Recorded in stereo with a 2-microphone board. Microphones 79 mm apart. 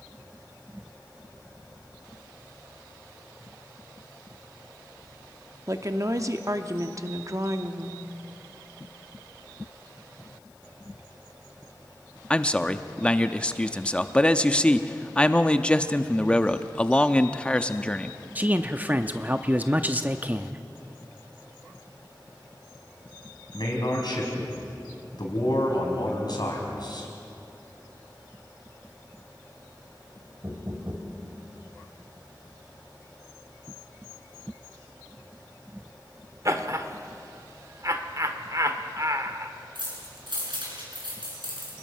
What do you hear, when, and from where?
5.7 s a woman speaking: 45° right (ahead or behind), 0.9 m
12.3 s a man speaking: 15° left (ahead or behind), 0.6 m
18.4 s a man speaking: 20° right (ahead or behind), 0.6 m
23.5 s a man speaking: 65° left (ahead or behind), 4.5 m
30.4 s knocking: 35° right (ahead or behind), 2 m
36.5 s laughter: 45° right (ahead or behind), 1.5 m
39.8 s keys jangling: 85° right, 5.5 m